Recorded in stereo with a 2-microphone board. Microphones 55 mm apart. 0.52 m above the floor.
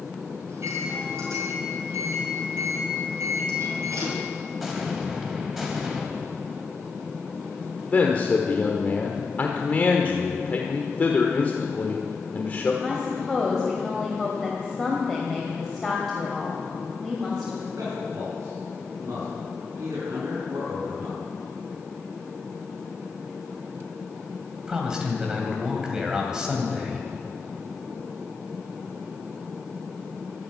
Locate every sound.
0.5 s a microwave: 65° right (ahead or behind), 5.5 m
4.6 s an explosion: 10° right (ahead or behind), 3.5 m
7.9 s a man speaking: 35° left (ahead or behind), 1.3 m
12.8 s a woman speaking: centre (ahead or behind), 2.5 m
17.8 s a man speaking: 70° right (ahead or behind), 6.5 m
24.7 s a man speaking: 10° right (ahead or behind), 2.5 m